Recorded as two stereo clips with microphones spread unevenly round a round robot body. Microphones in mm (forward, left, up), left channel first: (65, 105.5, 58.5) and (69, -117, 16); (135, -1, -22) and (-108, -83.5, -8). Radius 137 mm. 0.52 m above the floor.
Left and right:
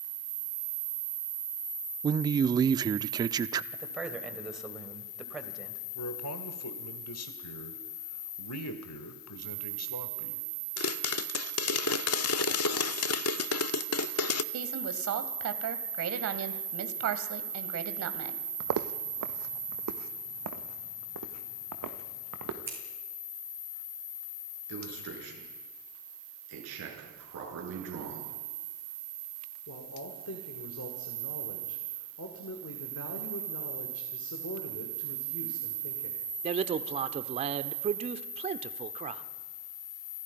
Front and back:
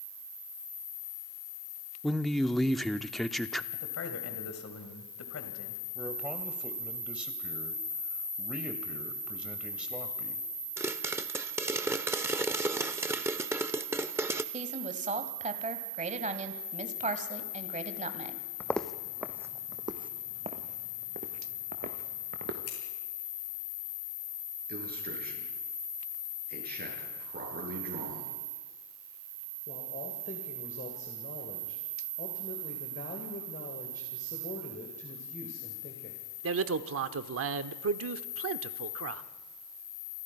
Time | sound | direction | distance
2.0 | a man speaking | 65° right | 0.7 m
3.7 | a man speaking | 5° right | 3 m
6.0 | a man speaking | 115° left | 2 m
10.8 | a pop | 115° left | 0.6 m
14.5 | a woman speaking | 100° right | 2.5 m
18.6 | footsteps | 65° right | 1.5 m
22.7 | scissors | 10° right | 9 m
24.7 | a man speaking | 105° right | 8 m
29.7 | a man speaking | 75° left | 2.5 m
36.4 | a man speaking | 140° right | 1.1 m